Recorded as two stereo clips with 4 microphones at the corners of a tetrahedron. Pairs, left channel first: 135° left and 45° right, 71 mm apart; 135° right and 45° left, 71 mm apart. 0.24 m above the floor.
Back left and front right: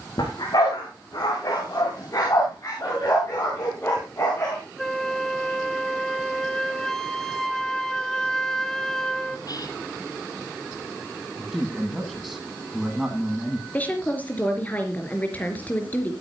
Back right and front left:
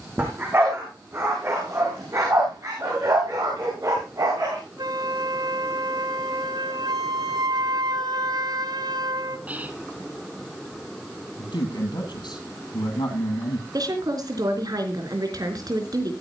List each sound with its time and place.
0.2 s a dog barking: 105° left, 6.5 m; by 4.6 s 80° left, 12 m
4.8 s a flute: 50° left, 1.2 m
9.5 s whispering: 115° left, 2.5 m
11.4 s a man speaking: 130° right, 9 m
13.7 s a woman speaking: 70° left, 4 m